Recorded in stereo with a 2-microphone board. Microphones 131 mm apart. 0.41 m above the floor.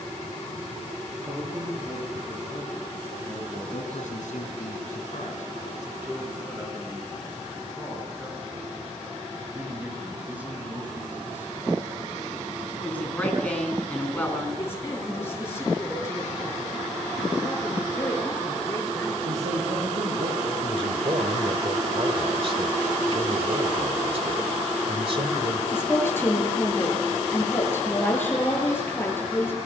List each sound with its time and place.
1.1 s a man speaking: 30° right (ahead or behind), 7.5 m
3.7 s a man speaking: 75° left (ahead or behind), 3.5 m
6.0 s a man speaking: 10° right (ahead or behind), 7 m
12.8 s a woman speaking: 10° left (ahead or behind), 4 m
14.6 s a man speaking: 20° left (ahead or behind), 6.5 m
19.2 s a man speaking: 60° right (ahead or behind), 6 m
20.6 s a man speaking: 45° right (ahead or behind), 1.8 m
25.7 s a woman speaking: 15° left (ahead or behind), 6.5 m